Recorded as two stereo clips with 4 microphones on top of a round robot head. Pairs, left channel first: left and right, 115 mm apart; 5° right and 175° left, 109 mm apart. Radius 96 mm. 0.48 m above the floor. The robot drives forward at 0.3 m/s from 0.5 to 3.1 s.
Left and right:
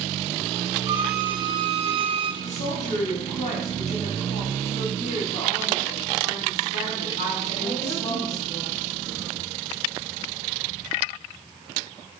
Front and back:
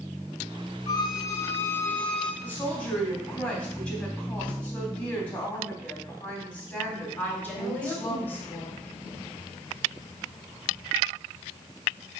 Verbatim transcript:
Soldier request which would have cost so dear to all of us to find the standard I will slowly storm.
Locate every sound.
0.9 s a violin: 45° right, 0.8 m; by 2.3 s 85° right, 0.7 m
2.4 s a woman speaking: 70° left, 3.5 m; by 8.2 s 75° left, 3 m
7.2 s a woman speaking: 70° left, 3 m